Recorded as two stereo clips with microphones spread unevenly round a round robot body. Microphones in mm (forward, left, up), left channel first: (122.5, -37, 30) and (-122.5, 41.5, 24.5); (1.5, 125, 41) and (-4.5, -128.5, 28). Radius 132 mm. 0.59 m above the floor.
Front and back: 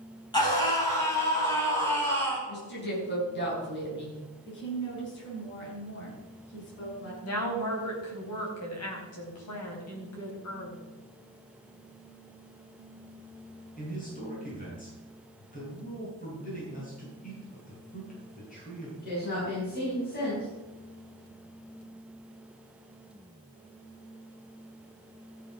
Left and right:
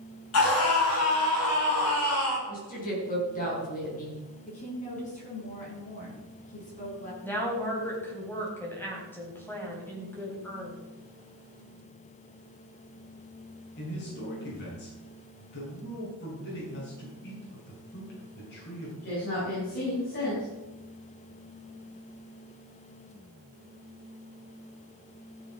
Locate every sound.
0.3 s a scream: 55° left, 6 m; by 2.4 s 65° left, 6.5 m
2.5 s a woman speaking: 30° left, 5 m
4.5 s a woman speaking: 25° left, 6 m
7.2 s a woman speaking: 5° left, 4 m
13.8 s a man speaking: 40° left, 5.5 m
19.0 s a woman speaking: 35° left, 5.5 m